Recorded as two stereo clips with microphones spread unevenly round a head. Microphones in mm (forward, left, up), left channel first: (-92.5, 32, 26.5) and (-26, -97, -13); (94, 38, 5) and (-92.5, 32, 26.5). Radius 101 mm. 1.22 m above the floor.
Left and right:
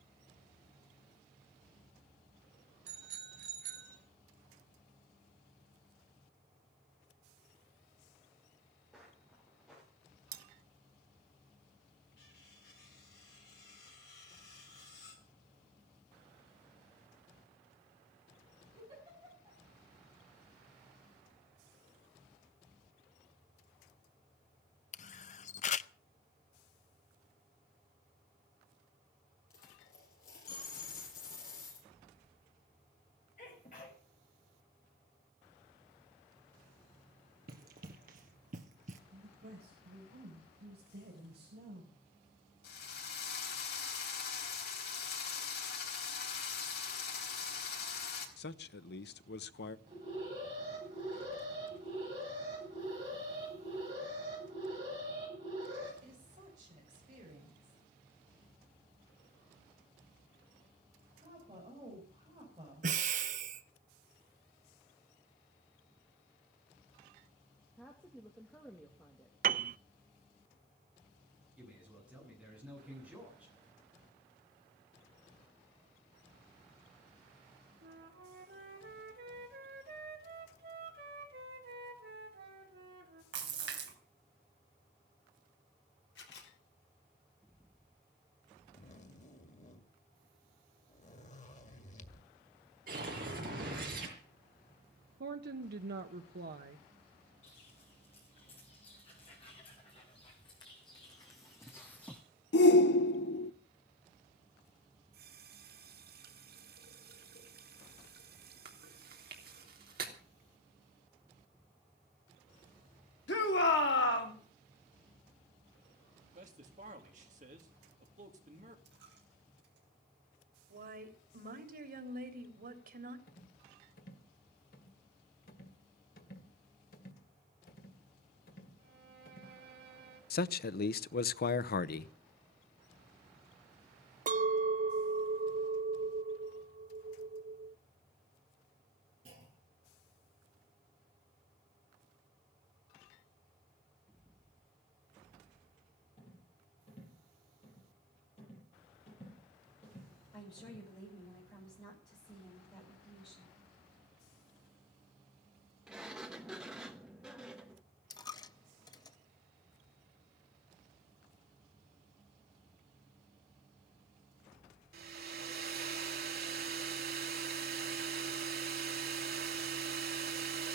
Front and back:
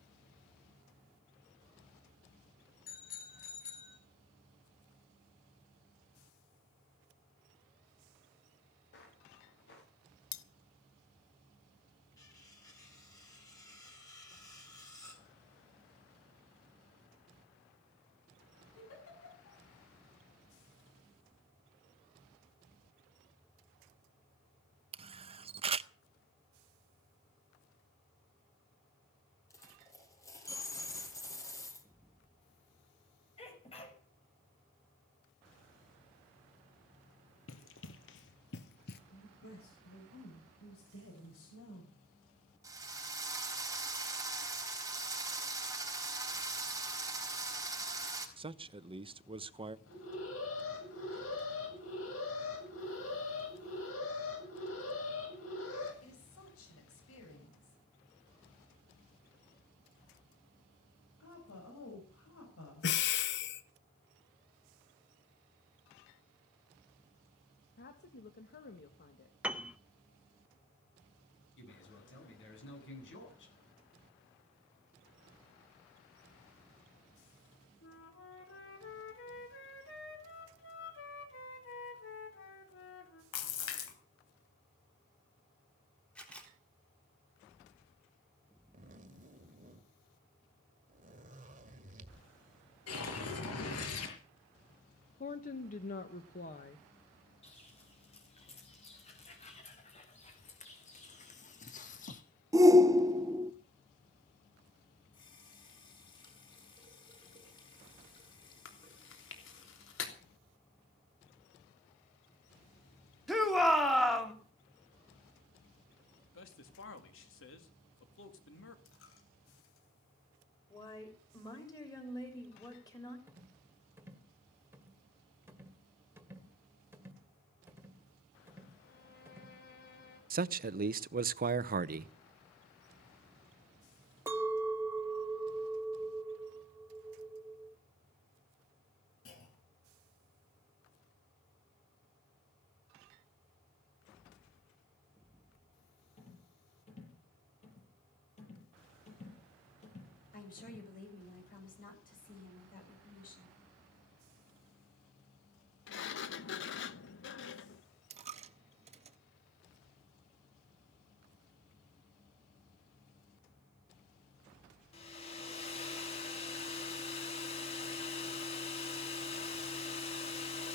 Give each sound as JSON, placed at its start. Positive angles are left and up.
{"t": 2.9, "sound": "a bicycle bell", "azimuth_deg": -50, "distance_m": 4.5}
{"t": 8.9, "sound": "footsteps", "azimuth_deg": 30, "distance_m": 7.5}
{"t": 10.3, "sound": "cutlery clinking", "azimuth_deg": -15, "distance_m": 1.3}
{"t": 12.2, "sound": "cutlery clinking", "azimuth_deg": 75, "distance_m": 6.5}
{"t": 18.8, "sound": "a giggle", "azimuth_deg": 10, "distance_m": 6.0}
{"t": 24.9, "sound": "a camera shutter", "azimuth_deg": 130, "distance_m": 0.6}
{"t": 29.5, "sound": "a dropped coin", "azimuth_deg": 75, "distance_m": 6.0}
{"t": 33.4, "sound": "a sneeze", "azimuth_deg": 60, "distance_m": 7.0}
{"t": 37.5, "sound": "running footsteps", "azimuth_deg": -15, "distance_m": 2.0}
{"t": 39.1, "sound": "a man speaking", "azimuth_deg": -25, "distance_m": 5.0}
{"t": 42.6, "sound": "a drill", "azimuth_deg": 110, "distance_m": 4.5}
{"t": 48.4, "sound": "a man speaking", "azimuth_deg": 120, "distance_m": 1.1}
{"t": 49.9, "sound": "an alarm", "azimuth_deg": 0, "distance_m": 8.5}
{"t": 56.0, "sound": "a woman speaking", "azimuth_deg": -5, "distance_m": 7.5}
{"t": 61.2, "sound": "a woman speaking", "azimuth_deg": 5, "distance_m": 7.0}
{"t": 62.8, "sound": "breathing", "azimuth_deg": -25, "distance_m": 1.1}
{"t": 67.8, "sound": "a woman speaking", "azimuth_deg": 30, "distance_m": 1.8}
{"t": 69.4, "sound": "a piano", "azimuth_deg": -95, "distance_m": 0.8}
{"t": 71.6, "sound": "a man speaking", "azimuth_deg": 25, "distance_m": 9.5}
{"t": 77.8, "sound": "a flute", "azimuth_deg": -30, "distance_m": 3.5}
{"t": 83.3, "sound": "a splash", "azimuth_deg": -20, "distance_m": 3.0}
{"t": 86.2, "sound": "a camera shutter", "azimuth_deg": 85, "distance_m": 3.5}
{"t": 88.7, "sound": "a zipper", "azimuth_deg": 140, "distance_m": 2.0}
{"t": 92.9, "sound": "a whoosh", "azimuth_deg": -10, "distance_m": 5.5}
{"t": 95.2, "sound": "a woman speaking", "azimuth_deg": -50, "distance_m": 1.2}
{"t": 97.4, "sound": "footsteps", "azimuth_deg": 60, "distance_m": 7.5}
{"t": 102.5, "sound": "a shout", "azimuth_deg": 105, "distance_m": 0.8}
{"t": 105.1, "sound": "a running tap", "azimuth_deg": -70, "distance_m": 6.0}
{"t": 108.7, "sound": "chewing", "azimuth_deg": -25, "distance_m": 3.5}
{"t": 113.3, "sound": "a shout", "azimuth_deg": 90, "distance_m": 3.5}
{"t": 116.3, "sound": "a man speaking", "azimuth_deg": -15, "distance_m": 3.0}
{"t": 118.8, "sound": "a dropped coin", "azimuth_deg": -30, "distance_m": 4.5}
{"t": 120.7, "sound": "a woman speaking", "azimuth_deg": -70, "distance_m": 3.5}
{"t": 123.3, "sound": "a rattle", "azimuth_deg": 105, "distance_m": 2.0}
{"t": 128.8, "sound": "a violin", "azimuth_deg": -45, "distance_m": 3.0}
{"t": 130.3, "sound": "a man speaking", "azimuth_deg": 140, "distance_m": 0.7}
{"t": 134.3, "sound": "a clink", "azimuth_deg": -105, "distance_m": 0.7}
{"t": 139.2, "sound": "a clunk", "azimuth_deg": 5, "distance_m": 10.0}
{"t": 146.2, "sound": "a rattle", "azimuth_deg": 55, "distance_m": 7.5}
{"t": 150.3, "sound": "a woman speaking", "azimuth_deg": 45, "distance_m": 7.0}
{"t": 155.9, "sound": "a sliding door", "azimuth_deg": 25, "distance_m": 1.0}
{"t": 158.1, "sound": "a dropped coin", "azimuth_deg": 150, "distance_m": 0.7}
{"t": 164.9, "sound": "a hair dryer", "azimuth_deg": -60, "distance_m": 3.0}